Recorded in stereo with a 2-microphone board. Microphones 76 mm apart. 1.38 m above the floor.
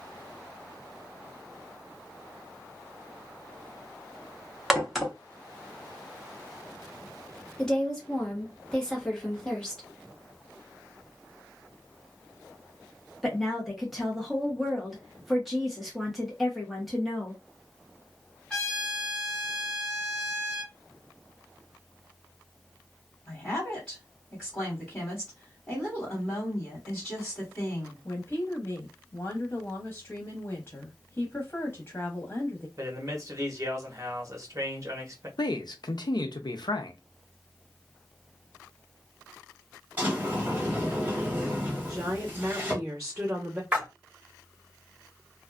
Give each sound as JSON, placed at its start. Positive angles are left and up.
{"t": 4.7, "sound": "a crack", "side_deg": 0, "distance_m": 1.0}
{"t": 7.6, "sound": "a woman speaking", "side_deg": 10, "distance_m": 1.3}
{"t": 13.2, "sound": "a woman speaking", "side_deg": 0, "distance_m": 0.8}
{"t": 18.5, "sound": "a trumpet", "side_deg": 10, "distance_m": 1.4}
{"t": 23.3, "sound": "a woman speaking", "side_deg": 10, "distance_m": 1.6}
{"t": 28.1, "sound": "a woman speaking", "side_deg": 35, "distance_m": 0.7}
{"t": 32.8, "sound": "a man speaking", "side_deg": -45, "distance_m": 0.9}
{"t": 35.4, "sound": "a man speaking", "side_deg": 65, "distance_m": 0.5}
{"t": 40.0, "sound": "a sliding door", "side_deg": -25, "distance_m": 1.1}
{"t": 41.8, "sound": "a woman speaking", "side_deg": -20, "distance_m": 0.6}
{"t": 43.7, "sound": "a splash", "side_deg": -20, "distance_m": 1.1}